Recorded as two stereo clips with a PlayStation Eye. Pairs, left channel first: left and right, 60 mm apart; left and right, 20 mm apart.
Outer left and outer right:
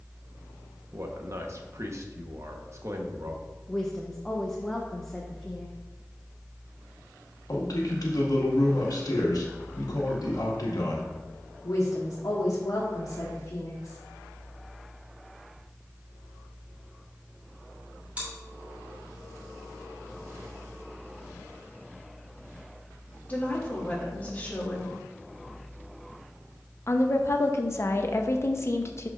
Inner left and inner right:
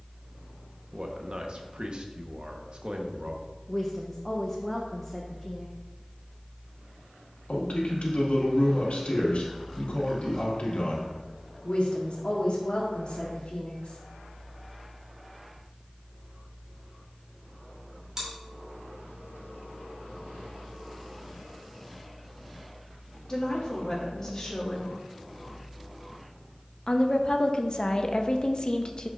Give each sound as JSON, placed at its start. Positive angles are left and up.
{"t": 0.9, "sound": "a man speaking", "side_deg": -50, "distance_m": 1.0}
{"t": 3.7, "sound": "a woman speaking", "side_deg": 10, "distance_m": 0.7}
{"t": 7.5, "sound": "a man speaking", "side_deg": 85, "distance_m": 1.7}
{"t": 11.6, "sound": "a woman speaking", "side_deg": 75, "distance_m": 1.7}
{"t": 18.2, "sound": "chewing", "side_deg": -25, "distance_m": 3.0}
{"t": 23.3, "sound": "a woman speaking", "side_deg": 25, "distance_m": 2.0}
{"t": 26.9, "sound": "a woman speaking", "side_deg": 50, "distance_m": 0.8}